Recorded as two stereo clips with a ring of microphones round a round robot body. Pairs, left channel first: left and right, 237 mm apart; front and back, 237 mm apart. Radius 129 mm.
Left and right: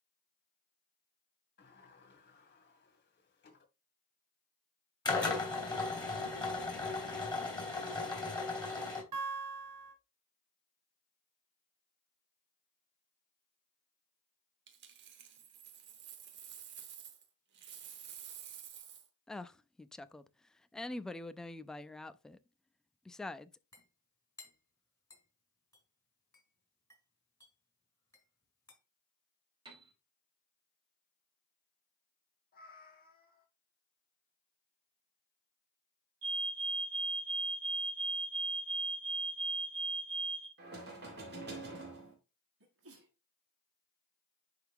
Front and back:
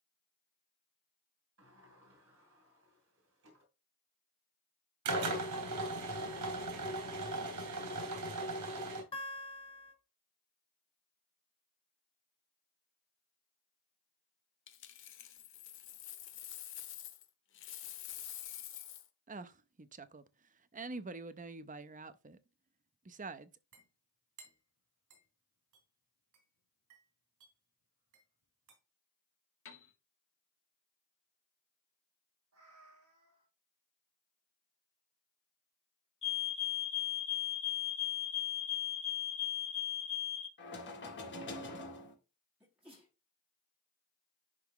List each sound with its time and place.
1.6 s a sliding door: 135° left, 2.5 m
5.0 s a drill: 165° left, 3 m
9.1 s a guitar: 70° right, 3.5 m
14.7 s a dropped coin: 40° right, 0.9 m
19.3 s a woman speaking: 175° left, 0.5 m
23.7 s a clink: 165° left, 3.5 m
29.6 s a piano: 20° right, 2.0 m
32.5 s a cat meowing: 140° left, 2.5 m
36.2 s a fire alarm: 55° right, 2.5 m
40.6 s knocking: 40° right, 2 m
42.6 s a sneeze: 95° right, 1.8 m